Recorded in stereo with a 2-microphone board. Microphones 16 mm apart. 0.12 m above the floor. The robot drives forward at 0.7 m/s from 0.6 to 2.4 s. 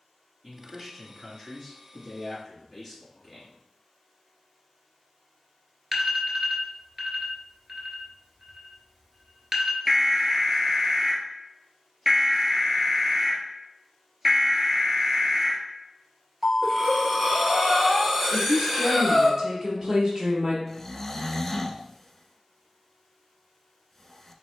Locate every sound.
0.4 s a man speaking: 20° right (ahead or behind), 1.5 m; by 3.6 s 15° right (ahead or behind), 2.0 m
5.9 s an alarm: 25° right (ahead or behind), 1.3 m
9.9 s an alarm: 10° right (ahead or behind), 1.6 m
16.6 s breathing: 20° right (ahead or behind), 3 m
18.3 s a woman speaking: 40° right (ahead or behind), 2.5 m
20.7 s snoring: 25° left (ahead or behind), 0.6 m